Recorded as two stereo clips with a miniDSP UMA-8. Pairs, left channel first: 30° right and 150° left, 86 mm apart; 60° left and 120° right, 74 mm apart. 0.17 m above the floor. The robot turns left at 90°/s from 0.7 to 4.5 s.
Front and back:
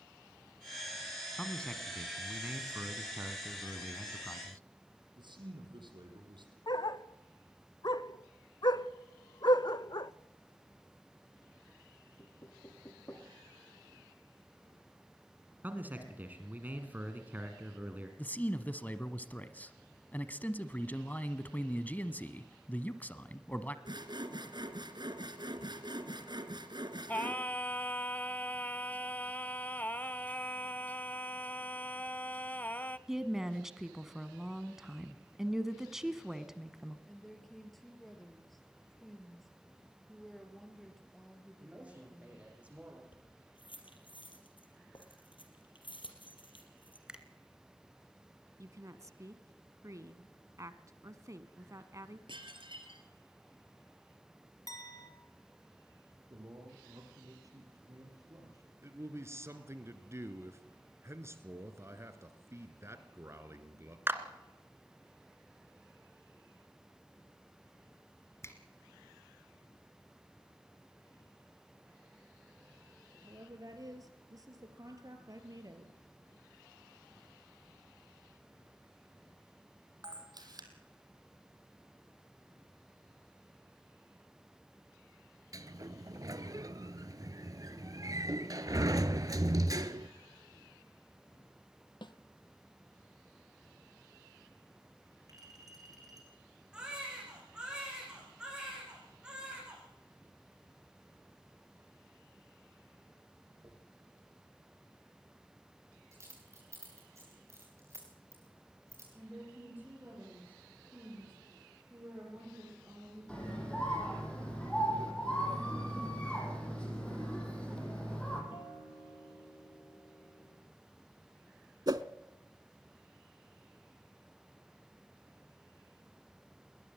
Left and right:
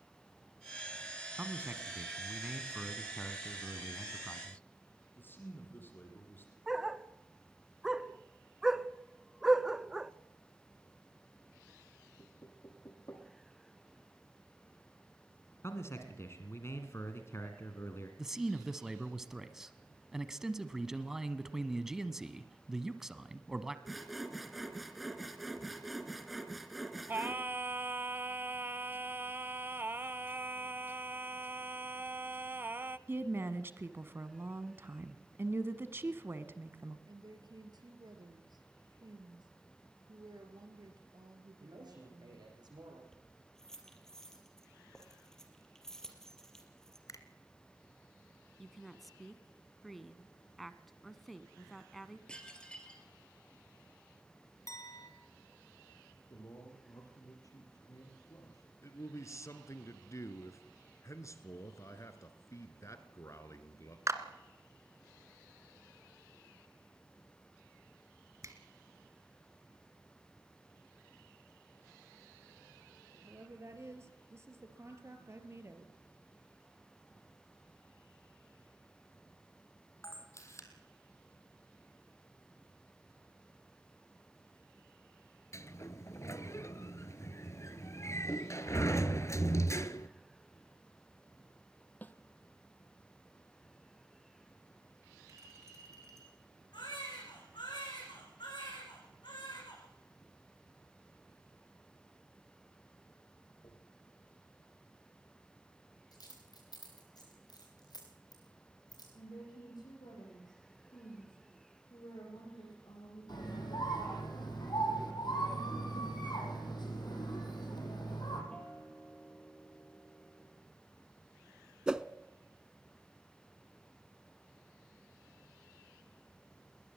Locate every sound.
1.4 s a man speaking: 70° right, 1.6 m; by 4.6 s 10° left, 1.6 m
5.2 s a man speaking: 125° left, 5 m
6.7 s a dog barking: 35° right, 0.5 m
12.2 s knocking: 20° left, 1.6 m
15.6 s a man speaking: 90° left, 2 m
18.2 s a man speaking: 50° right, 1.0 m
23.9 s sawing: 155° left, 1.8 m
27.1 s singing: 85° right, 0.6 m
33.1 s a woman speaking: 130° right, 1.1 m
37.1 s a woman speaking: 120° right, 3 m
41.6 s a man speaking: 135° right, 8.5 m
43.1 s keys jangling: 20° right, 4 m
47.1 s a finger snap: 70° left, 1.7 m
48.6 s a woman speaking: 150° left, 1.2 m
52.3 s dishes clattering: 140° left, 2.5 m
54.7 s a clink: 20° left, 2.5 m
56.3 s a man speaking: 100° left, 4 m
58.8 s a man speaking: 95° left, 2 m
64.1 s a clap: 150° right, 1.5 m
68.4 s a finger snap: 85° right, 2.5 m
73.1 s a woman speaking: 165° right, 3.5 m
80.0 s a camera shutter: 110° left, 2.5 m
85.5 s a sliding door: 105° left, 0.9 m
92.0 s a snare drum: 5° right, 1.0 m
95.3 s a clink: 165° right, 8 m
96.7 s a baby crying: 70° left, 8 m
103.6 s a dropped coin: 90° left, 5.5 m
109.2 s a woman speaking: 80° left, 7 m
113.3 s a scream: 45° left, 7.5 m
118.5 s a guitar: 15° right, 5.5 m
121.9 s a whoosh: 165° left, 0.6 m